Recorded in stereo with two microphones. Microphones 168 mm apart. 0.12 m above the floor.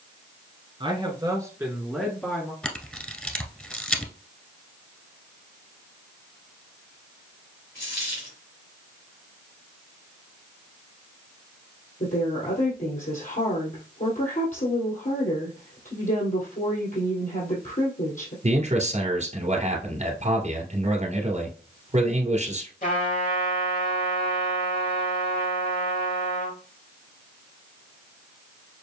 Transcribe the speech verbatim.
I have thus been led by my... But there are other things as hard, or perhaps a little harder, to be done before you can even have the privilege. The interest centers in what happened at Pavia in northern Italy, where the English is...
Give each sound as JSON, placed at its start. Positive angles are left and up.
{"t": 0.8, "sound": "a man speaking", "side_deg": -30, "distance_m": 1.6}
{"t": 2.6, "sound": "a camera shutter", "side_deg": 10, "distance_m": 0.9}
{"t": 7.8, "sound": "a dropped coin", "side_deg": 85, "distance_m": 3.5}
{"t": 12.0, "sound": "a woman speaking", "side_deg": 65, "distance_m": 2.5}
{"t": 18.4, "sound": "a man speaking", "side_deg": -45, "distance_m": 1.7}
{"t": 22.8, "sound": "a trumpet", "side_deg": 55, "distance_m": 2.5}